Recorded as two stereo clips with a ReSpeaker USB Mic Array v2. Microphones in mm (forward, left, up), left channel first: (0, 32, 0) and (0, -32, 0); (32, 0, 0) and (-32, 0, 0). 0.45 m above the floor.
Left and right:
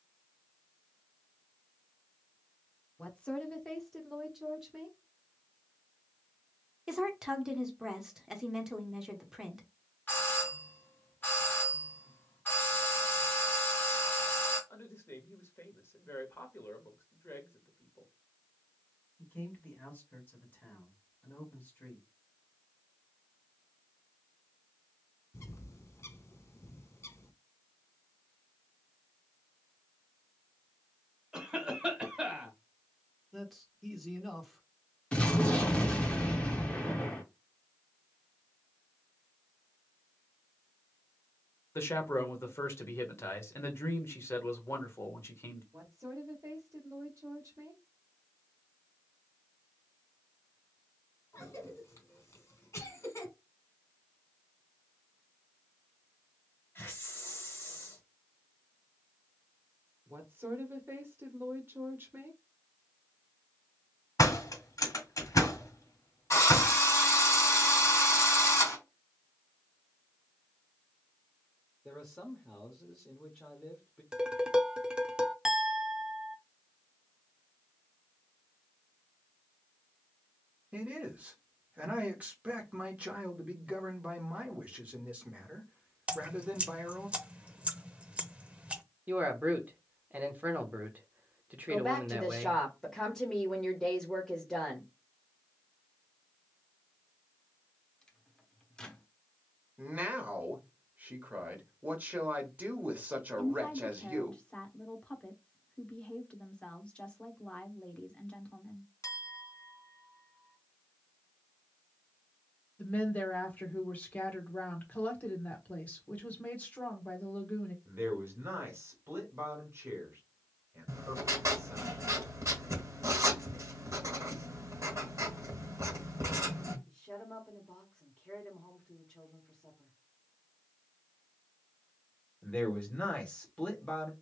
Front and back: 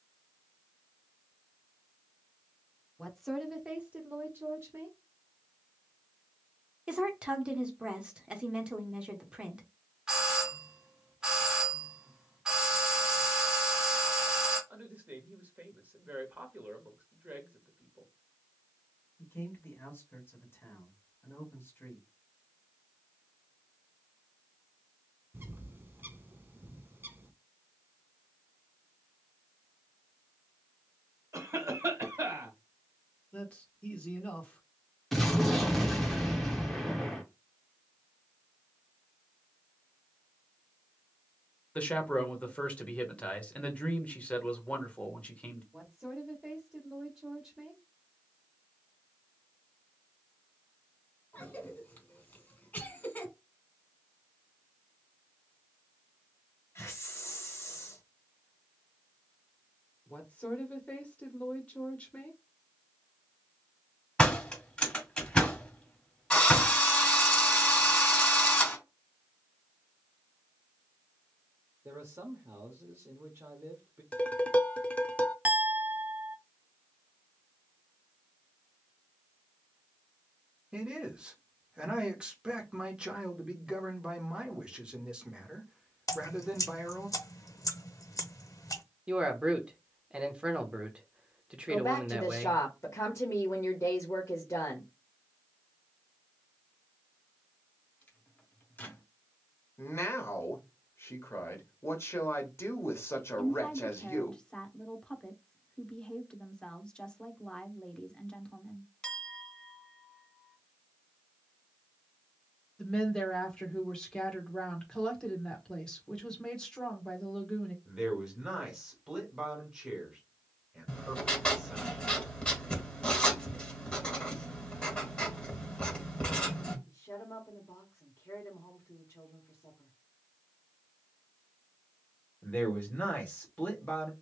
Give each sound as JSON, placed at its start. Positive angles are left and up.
{"t": 3.0, "sound": "a woman speaking", "azimuth_deg": 60, "distance_m": 0.8}
{"t": 6.9, "sound": "a woman speaking", "azimuth_deg": -145, "distance_m": 0.9}
{"t": 10.1, "sound": "a doorbell", "azimuth_deg": 110, "distance_m": 1.8}
{"t": 14.7, "sound": "a woman speaking", "azimuth_deg": 125, "distance_m": 1.2}
{"t": 19.2, "sound": "a man speaking", "azimuth_deg": 40, "distance_m": 2.0}
{"t": 25.3, "sound": "a bird", "azimuth_deg": 130, "distance_m": 0.7}
{"t": 31.3, "sound": "a cough", "azimuth_deg": -165, "distance_m": 1.3}
{"t": 33.3, "sound": "a man speaking", "azimuth_deg": 5, "distance_m": 1.3}
{"t": 35.1, "sound": "an explosion", "azimuth_deg": 80, "distance_m": 1.2}
{"t": 41.8, "sound": "a man speaking", "azimuth_deg": 60, "distance_m": 1.0}
{"t": 45.7, "sound": "a woman speaking", "azimuth_deg": -105, "distance_m": 1.3}
{"t": 51.3, "sound": "a cough", "azimuth_deg": 60, "distance_m": 2.0}
{"t": 56.8, "sound": "a hiss", "azimuth_deg": 40, "distance_m": 1.5}
{"t": 60.1, "sound": "a woman speaking", "azimuth_deg": -60, "distance_m": 1.3}
{"t": 64.2, "sound": "a door slam", "azimuth_deg": 75, "distance_m": 1.8}
{"t": 66.3, "sound": "a drill", "azimuth_deg": 70, "distance_m": 2.0}
{"t": 71.8, "sound": "a man speaking", "azimuth_deg": 165, "distance_m": 1.1}
{"t": 74.1, "sound": "dishes clattering", "azimuth_deg": -35, "distance_m": 0.6}
{"t": 75.5, "sound": "a clink", "azimuth_deg": -160, "distance_m": 0.6}
{"t": 80.7, "sound": "a man speaking", "azimuth_deg": -125, "distance_m": 1.2}
{"t": 86.1, "sound": "dripping", "azimuth_deg": -20, "distance_m": 0.6}
{"t": 89.1, "sound": "a man speaking", "azimuth_deg": -120, "distance_m": 0.9}
{"t": 91.7, "sound": "a woman speaking", "azimuth_deg": 5, "distance_m": 1.0}
{"t": 98.0, "sound": "a microwave", "azimuth_deg": 25, "distance_m": 0.8}
{"t": 99.8, "sound": "a man speaking", "azimuth_deg": -35, "distance_m": 1.2}
{"t": 103.4, "sound": "a woman speaking", "azimuth_deg": 50, "distance_m": 0.8}
{"t": 109.0, "sound": "a clink", "azimuth_deg": 70, "distance_m": 1.0}
{"t": 112.8, "sound": "a woman speaking", "azimuth_deg": 65, "distance_m": 1.3}
{"t": 117.8, "sound": "a man speaking", "azimuth_deg": -105, "distance_m": 1.8}
{"t": 120.9, "sound": "writing", "azimuth_deg": -70, "distance_m": 1.4}
{"t": 126.9, "sound": "a woman speaking", "azimuth_deg": 10, "distance_m": 1.4}
{"t": 132.4, "sound": "a man speaking", "azimuth_deg": 35, "distance_m": 1.3}